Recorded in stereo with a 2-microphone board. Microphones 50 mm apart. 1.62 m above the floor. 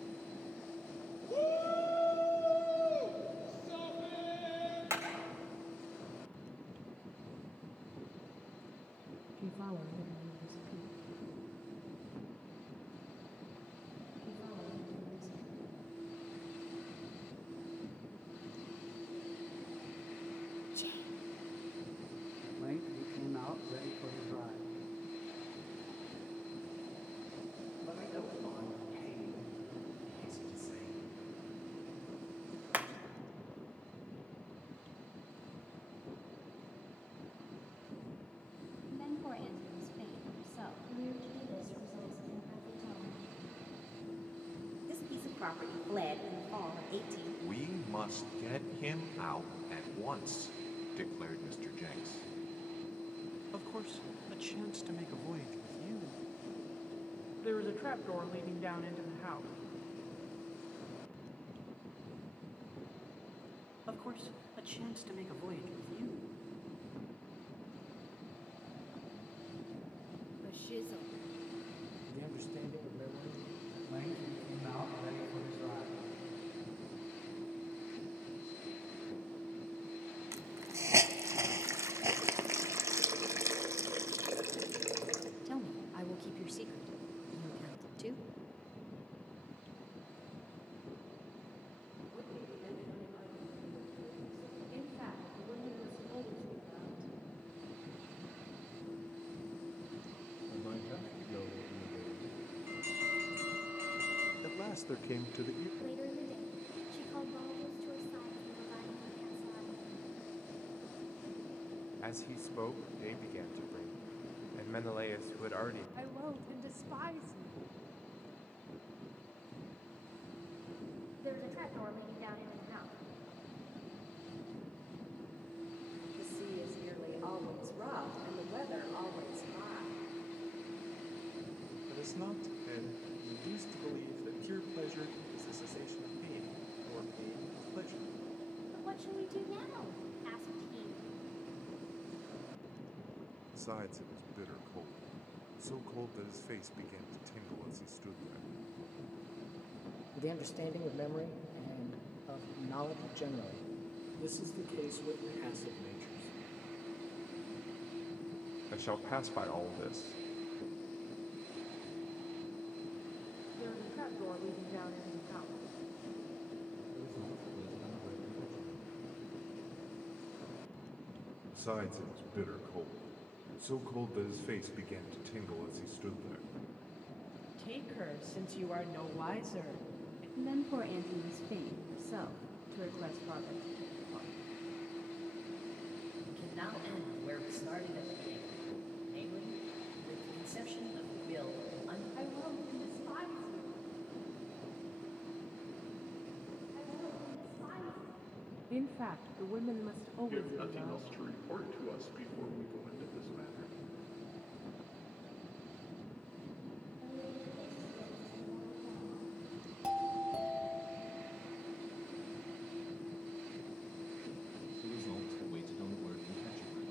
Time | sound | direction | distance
1.3 | a shout | 75° left (ahead or behind) | 1.2 m
4.9 | hammering | 70° right (ahead or behind) | 5 m
9.4 | a woman speaking | 45° right (ahead or behind) | 1.3 m
14.2 | a woman speaking | 5° right (ahead or behind) | 9.5 m
20.7 | whispering | 55° left (ahead or behind) | 0.5 m
22.4 | a man speaking | 30° right (ahead or behind) | 1.0 m
27.8 | a man speaking | 5° left (ahead or behind) | 8.5 m
32.7 | hammering | 35° right (ahead or behind) | 0.9 m
38.9 | a woman speaking | 20° left (ahead or behind) | 2.5 m
40.9 | a woman speaking | 20° right (ahead or behind) | 3.5 m
44.9 | a woman speaking | 50° right (ahead or behind) | 2.5 m
47.4 | a man speaking | 25° left (ahead or behind) | 1.3 m
53.5 | a man speaking | 10° right (ahead or behind) | 0.5 m
57.4 | a woman speaking | 40° left (ahead or behind) | 1.1 m
63.9 | a man speaking | 20° right (ahead or behind) | 1.4 m
70.4 | a woman speaking | 35° left (ahead or behind) | 1.3 m
72.1 | a man speaking | 60° right (ahead or behind) | 1.6 m
73.7 | a man speaking | 35° right (ahead or behind) | 9 m
80.3 | a hiss | 75° right (ahead or behind) | 0.6 m
85.5 | a woman speaking | 5° left (ahead or behind) | 0.9 m
92.1 | a woman speaking | centre (ahead or behind) | 5 m
94.7 | a woman speaking | 25° right (ahead or behind) | 6 m
100.5 | a man speaking | 40° left (ahead or behind) | 1.3 m
102.7 | an alarm | 65° right (ahead or behind) | 4 m
104.4 | a man speaking | 70° left (ahead or behind) | 0.6 m
105.8 | a woman speaking | centre (ahead or behind) | 3.5 m
112.0 | a man speaking | 60° left (ahead or behind) | 0.7 m
116.0 | a woman speaking | 65° right (ahead or behind) | 0.9 m
121.2 | a woman speaking | 85° right | 2.5 m
126.2 | a woman speaking | 65° right (ahead or behind) | 3.5 m
131.9 | a man speaking | 75° right (ahead or behind) | 1.8 m
138.7 | a woman speaking | 15° right (ahead or behind) | 1.8 m
143.5 | a man speaking | 75° right (ahead or behind) | 0.6 m
150.2 | a man speaking | 80° left | 1.2 m
154.2 | a man speaking | 50° right (ahead or behind) | 2.0 m
158.7 | a man speaking | 70° left (ahead or behind) | 0.7 m
163.6 | a woman speaking | 65° left (ahead or behind) | 1.1 m
166.9 | a man speaking | 85° right | 4.5 m
171.5 | a man speaking | 35° right (ahead or behind) | 1.1 m
177.6 | a woman speaking | 15° left (ahead or behind) | 1.8 m
180.4 | a woman speaking | 65° right (ahead or behind) | 1.0 m
186.3 | a man speaking | 20° right (ahead or behind) | 5 m
192.2 | a woman speaking | 25° left (ahead or behind) | 3 m
196.7 | a woman speaking | 25° right (ahead or behind) | 4 m
198.7 | a woman speaking | 40° right (ahead or behind) | 0.7 m
200.3 | a man speaking | 20° left (ahead or behind) | 3.5 m
207.0 | a woman speaking | 35° right (ahead or behind) | 9 m
209.8 | a doorbell | 25° right (ahead or behind) | 3 m
214.8 | a man speaking | 30° left (ahead or behind) | 1.1 m